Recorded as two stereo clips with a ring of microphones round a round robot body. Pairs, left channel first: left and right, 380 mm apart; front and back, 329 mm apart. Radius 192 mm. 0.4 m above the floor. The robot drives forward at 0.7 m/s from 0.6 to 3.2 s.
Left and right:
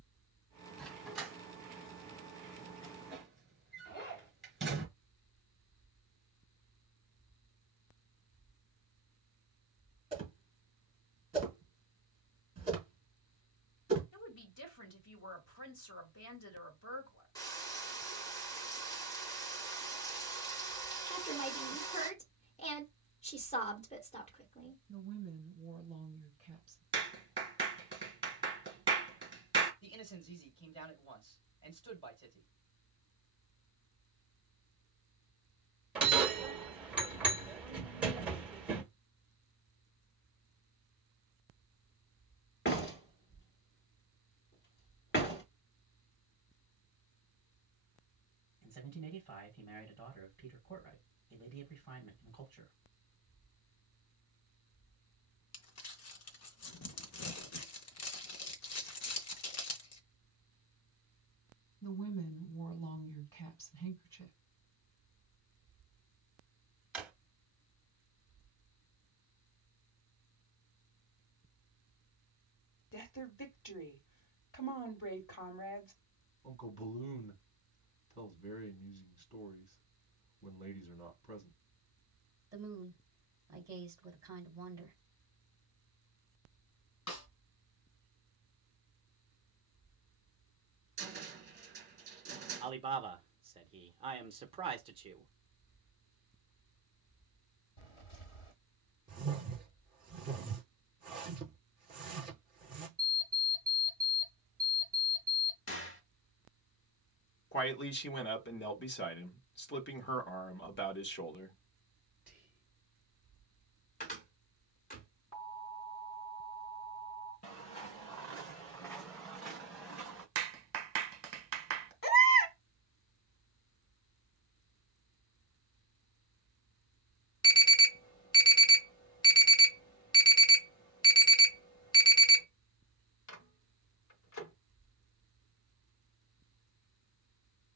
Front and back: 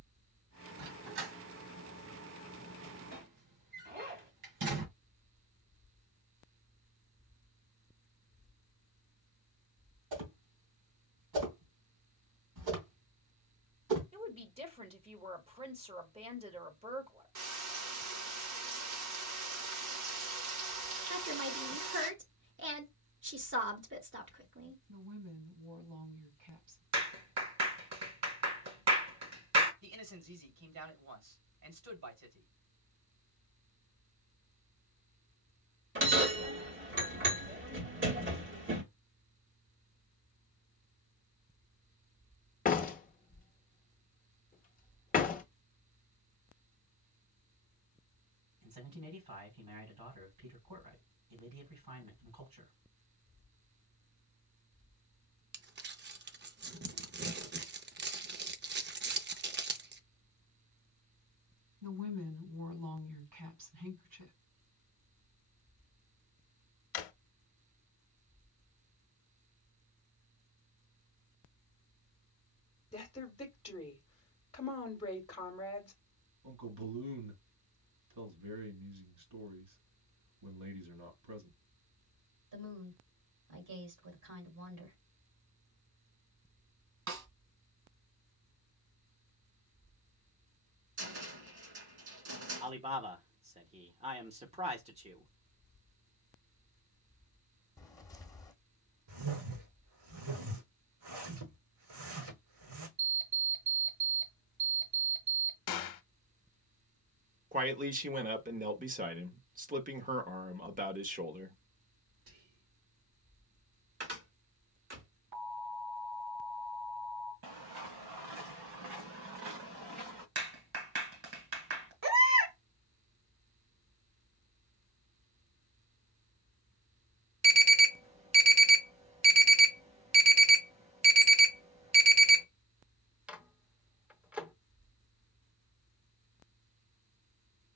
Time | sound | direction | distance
0.8 | a dog barking | straight behind | 1.1 m
3.9 | a zipper | 135° left | 1.8 m
10.1 | a whoosh | 165° right | 2.5 m
14.1 | a woman speaking | 115° left | 1.4 m
17.4 | frying | 170° left | 1.0 m
21.1 | a woman speaking | 155° left | 1.5 m
24.9 | a woman speaking | 160° right | 2 m
26.9 | a clap | 165° right | 3 m
29.8 | a man speaking | 165° left | 2.5 m
36.0 | a bell | 175° right | 1.4 m
42.6 | a door slam | 50° left | 0.9 m
48.6 | a man speaking | 175° left | 3.5 m
55.5 | crumpling | 130° left | 0.6 m
61.8 | a woman speaking | 170° left | 3.5 m
66.9 | a drawer | 5° right | 0.7 m
72.9 | a woman speaking | 60° left | 1.5 m
76.4 | a man speaking | 160° left | 2.5 m
82.5 | a woman speaking | 170° right | 2 m
87.1 | a snare drum | 140° left | 1.3 m
91.0 | a cupboard door | 160° right | 2.5 m
92.6 | a man speaking | 140° right | 0.8 m
97.8 | footsteps | 80° left | 1.0 m
99.1 | a whoosh | 170° right | 3.5 m
103.0 | an alarm clock | 175° left | 1.4 m
105.7 | a gunshot | 30° left | 0.7 m
107.5 | a man speaking | 130° left | 0.9 m
112.3 | whispering | 175° right | 1.7 m
114.0 | a cupboard door | 150° left | 1.5 m
115.3 | an alarm | 170° left | 4 m
117.4 | footsteps | 160° left | 2 m
120.3 | a clap | 140° right | 1.1 m
122.0 | a baby crying | 145° left | 1.5 m
127.4 | an alarm | 150° left | 1.0 m
133.3 | a microwave | 95° left | 0.8 m